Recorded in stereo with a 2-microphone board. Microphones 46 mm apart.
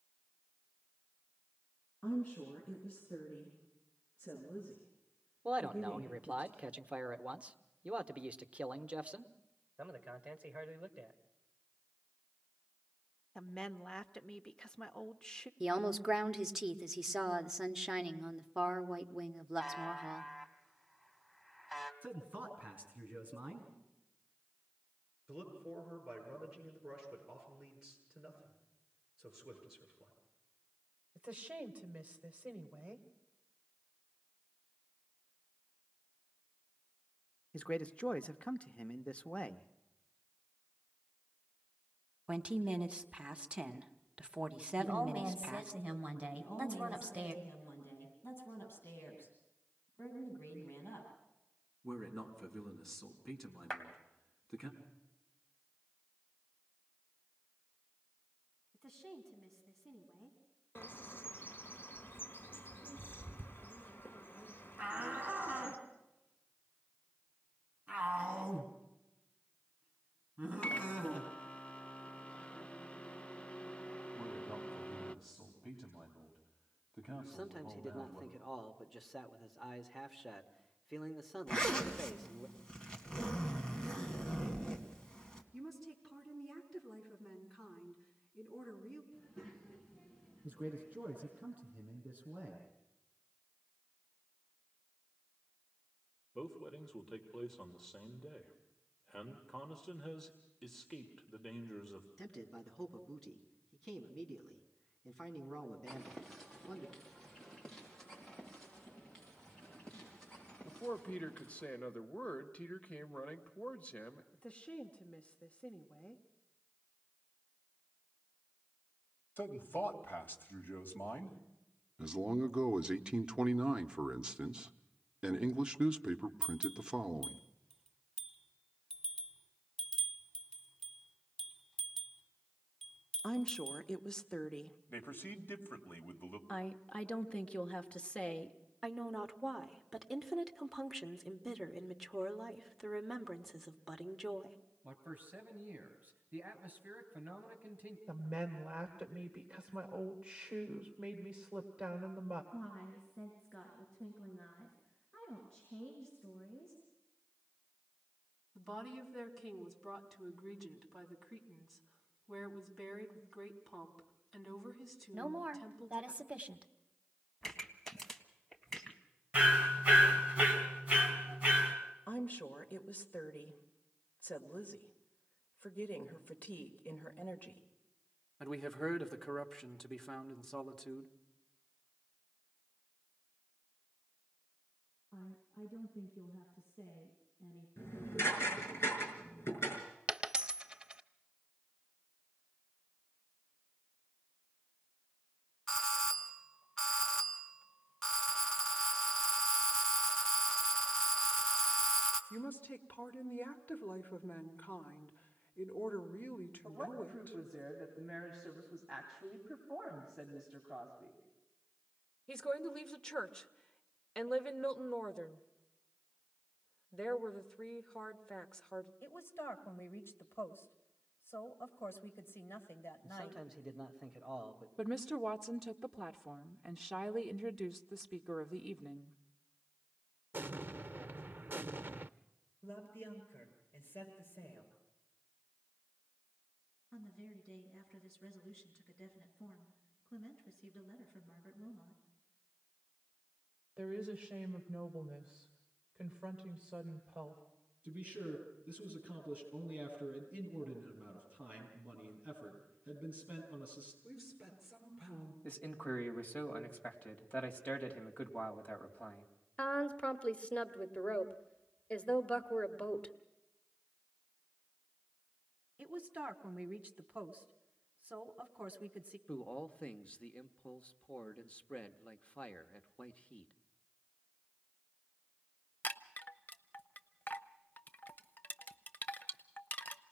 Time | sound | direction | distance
2.0 | a woman speaking | 30° left (ahead or behind) | 5.5 m
5.5 | a man speaking | 30° right (ahead or behind) | 0.9 m
9.8 | a man speaking | 25° right (ahead or behind) | 1.9 m
13.3 | a woman speaking | 15° left (ahead or behind) | 0.8 m
15.6 | a woman speaking | 10° right (ahead or behind) | 1.0 m
19.6 | a buzzer | centre (ahead or behind) | 1.6 m
22.0 | a man speaking | 30° right (ahead or behind) | 6 m
25.3 | a man speaking | 10° right (ahead or behind) | 9.5 m
31.1 | a woman speaking | 30° right (ahead or behind) | 1.9 m
37.5 | a man speaking | 25° left (ahead or behind) | 0.7 m
42.3 | a woman speaking | 25° right (ahead or behind) | 1.1 m
44.8 | a woman speaking | 25° right (ahead or behind) | 3 m
46.3 | a woman speaking | 55° left (ahead or behind) | 9.5 m
51.8 | a man speaking | 5° left (ahead or behind) | 3.5 m
53.7 | a clap | 15° left (ahead or behind) | 3 m
58.7 | a woman speaking | 5° left (ahead or behind) | 3.5 m
60.8 | a bird | 55° left (ahead or behind) | 1.6 m
64.8 | a shout | 25° right (ahead or behind) | 6 m
70.6 | a microwave | 25° left (ahead or behind) | 0.6 m
74.2 | a man speaking | centre (ahead or behind) | 3.5 m
77.2 | a man speaking | centre (ahead or behind) | 1.3 m
81.5 | a zipper | 20° left (ahead or behind) | 2 m
85.5 | a woman speaking | 5° left (ahead or behind) | 5 m
89.1 | a child speaking | 10° left (ahead or behind) | 4.5 m
90.4 | a man speaking | 35° right (ahead or behind) | 6 m
96.3 | a man speaking | 5° left (ahead or behind) | 1.6 m
102.2 | a man speaking | 5° left (ahead or behind) | 3.5 m
105.9 | footsteps | centre (ahead or behind) | 4 m
110.7 | a man speaking | 30° left (ahead or behind) | 1.5 m
114.3 | a woman speaking | 30° left (ahead or behind) | 1.3 m
119.4 | a man speaking | 40° left (ahead or behind) | 2.5 m
122.0 | a man speaking | 20° right (ahead or behind) | 0.8 m
126.4 | a bell | 5° left (ahead or behind) | 1.5 m
133.2 | a woman speaking | 15° left (ahead or behind) | 0.8 m
134.9 | a man speaking | 50° left (ahead or behind) | 2 m
136.5 | a woman speaking | 25° left (ahead or behind) | 1.2 m
138.8 | a woman speaking | centre (ahead or behind) | 1.4 m
144.8 | a man speaking | 35° right (ahead or behind) | 4 m
148.1 | a woman speaking | 25° right (ahead or behind) | 1.9 m
152.5 | a woman speaking | 15° left (ahead or behind) | 5 m
158.6 | a woman speaking | centre (ahead or behind) | 3.5 m
165.1 | a woman speaking | 30° right (ahead or behind) | 1.1 m
167.4 | a pop | 10° left (ahead or behind) | 1.6 m
169.3 | hammering | 25° right (ahead or behind) | 3.5 m
172.1 | a woman speaking | 35° left (ahead or behind) | 2 m
178.4 | a man speaking | 10° left (ahead or behind) | 1.4 m
185.1 | a woman speaking | 70° left (ahead or behind) | 4.5 m
187.8 | dishes clattering | 65° left (ahead or behind) | 5.5 m
190.1 | a dropped coin | 20° right (ahead or behind) | 0.7 m
195.7 | a doorbell | 10° left (ahead or behind) | 1.8 m
202.3 | a woman speaking | 45° left (ahead or behind) | 1.8 m
206.6 | a woman speaking | 5° right (ahead or behind) | 3.5 m
212.3 | a woman speaking | 15° left (ahead or behind) | 1.3 m
219.0 | a woman speaking | 65° left (ahead or behind) | 2 m
223.0 | a man speaking | 10° right (ahead or behind) | 1.7 m
224.8 | a woman speaking | 5° right (ahead or behind) | 0.8 m
230.3 | an explosion | 50° right (ahead or behind) | 0.5 m
232.6 | a man speaking | 50° left (ahead or behind) | 8 m
236.9 | a woman speaking | 20° left (ahead or behind) | 8 m
243.8 | a woman speaking | 20° right (ahead or behind) | 2 m
247.8 | a man speaking | 25° right (ahead or behind) | 9 m
254.0 | a woman speaking | 10° right (ahead or behind) | 8 m
255.4 | a man speaking | 30° left (ahead or behind) | 3 m
259.6 | a woman speaking | 25° left (ahead or behind) | 1.2 m
265.8 | a woman speaking | 35° right (ahead or behind) | 1.5 m
269.3 | a man speaking | 25° left (ahead or behind) | 0.8 m
275.8 | a chime | 45° left (ahead or behind) | 0.8 m